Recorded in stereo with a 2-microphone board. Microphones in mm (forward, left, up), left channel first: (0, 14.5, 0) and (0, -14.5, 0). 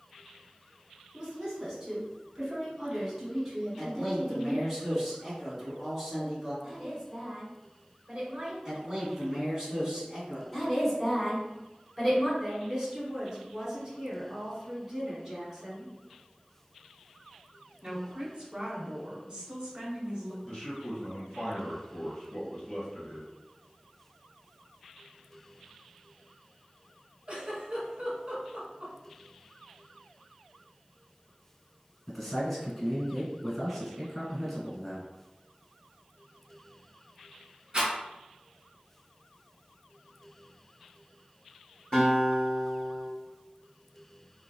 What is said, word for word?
was listless too, preferring others to retreat and At length the mayor's hoofs echoed through all Sunday Gulch. That is bad, but it might... At length the mayor's hoofs echoed. That is bad, but it might... Then Mister Woods wasn't here all through dinner, Jackson. Now Prince Rattlebore was still spending his... The ship was on fire, of course, what was left of it. That the Sagas can communicate with us is incomprehensible now.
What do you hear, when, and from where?
1.1 s a woman speaking: 15° right (ahead or behind), 1.4 m
3.8 s a man speaking: 5° left (ahead or behind), 1.7 m
6.6 s a woman speaking: 35° right (ahead or behind), 1.5 m
8.7 s a man speaking: 25° right (ahead or behind), 1.5 m
10.5 s a woman speaking: 5° left (ahead or behind), 1.3 m
12.4 s a woman speaking: 10° right (ahead or behind), 1.4 m
17.8 s a woman speaking: 35° right (ahead or behind), 1.3 m
20.4 s a man speaking: 30° left (ahead or behind), 1.8 m
27.3 s a giggle: 40° right (ahead or behind), 1.1 m
32.1 s a man speaking: 10° left (ahead or behind), 1.5 m
37.7 s a rattle: 30° right (ahead or behind), 1.4 m
41.9 s a guitar: 25° left (ahead or behind), 1.8 m